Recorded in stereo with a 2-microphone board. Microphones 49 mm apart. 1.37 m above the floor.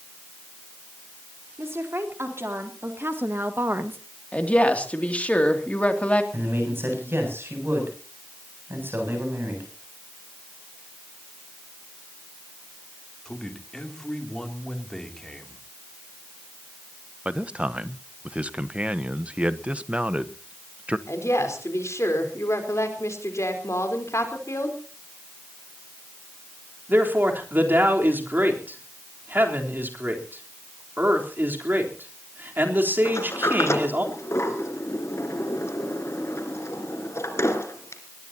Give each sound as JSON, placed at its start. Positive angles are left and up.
{"t": 1.6, "sound": "a woman speaking", "side_deg": -55, "distance_m": 4.5}
{"t": 4.3, "sound": "a woman speaking", "side_deg": 25, "distance_m": 2.5}
{"t": 6.3, "sound": "a man speaking", "side_deg": -50, "distance_m": 8.0}
{"t": 13.2, "sound": "a man speaking", "side_deg": 15, "distance_m": 3.0}
{"t": 17.2, "sound": "a man speaking", "side_deg": -25, "distance_m": 1.0}
{"t": 21.1, "sound": "a woman speaking", "side_deg": 70, "distance_m": 4.0}
{"t": 26.9, "sound": "a man speaking", "side_deg": -40, "distance_m": 3.5}
{"t": 33.0, "sound": "a sliding door", "side_deg": 65, "distance_m": 3.0}